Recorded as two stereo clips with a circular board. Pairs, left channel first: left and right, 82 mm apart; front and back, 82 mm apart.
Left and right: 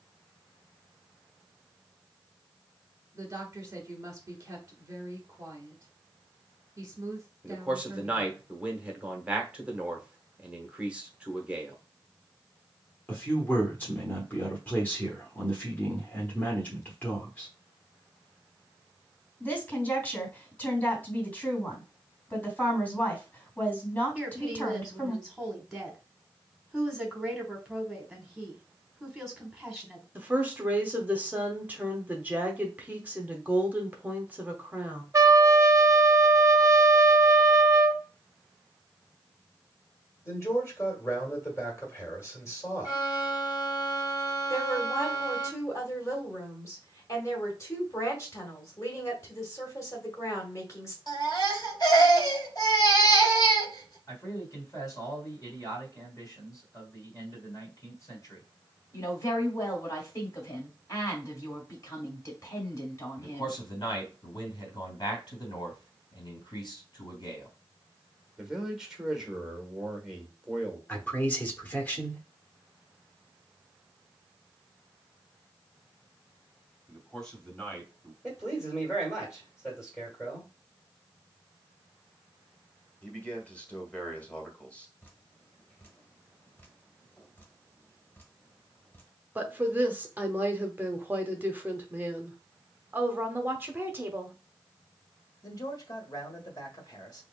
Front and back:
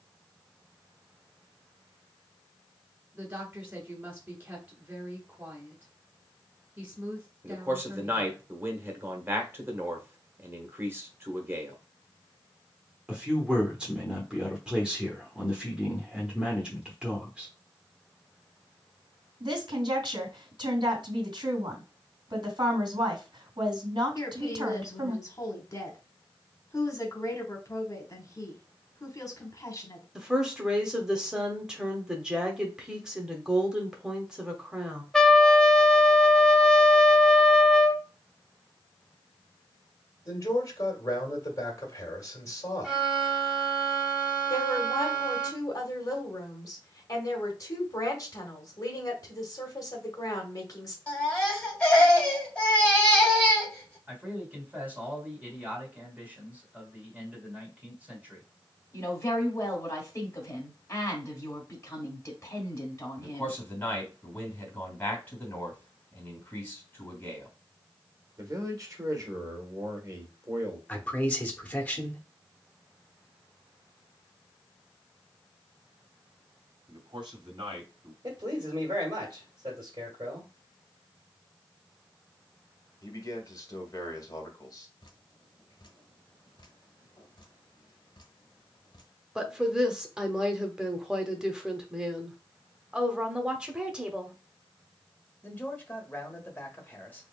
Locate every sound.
3.1 s a woman speaking: 135° right, 1.6 m
7.4 s a man speaking: 150° right, 1.0 m
13.1 s a man speaking: 115° left, 1.1 m
19.4 s a woman speaking: 160° left, 2 m
24.1 s a woman speaking: straight ahead, 1.3 m
30.1 s a woman speaking: 115° right, 0.9 m
35.1 s a trumpet: 85° right, 0.5 m
40.2 s a man speaking: 45° left, 1.9 m
42.8 s a violin: 100° left, 1.8 m
44.5 s a woman speaking: 40° left, 1.7 m
51.1 s a baby crying: 70° left, 1.6 m
54.1 s a man speaking: 115° left, 1.9 m
58.9 s a woman speaking: 50° left, 2 m
63.2 s a man speaking: 65° left, 2 m
68.4 s a man speaking: 170° right, 1.3 m
70.9 s a man speaking: 50° left, 0.9 m
76.9 s a man speaking: 170° left, 1.9 m
78.2 s a man speaking: straight behind, 1.7 m
83.0 s a man speaking: 20° left, 1.4 m
85.0 s dripping: 25° left, 1.1 m
89.3 s a woman speaking: 110° right, 0.8 m
92.9 s a woman speaking: 115° right, 0.8 m
95.4 s a man speaking: 65° left, 1.2 m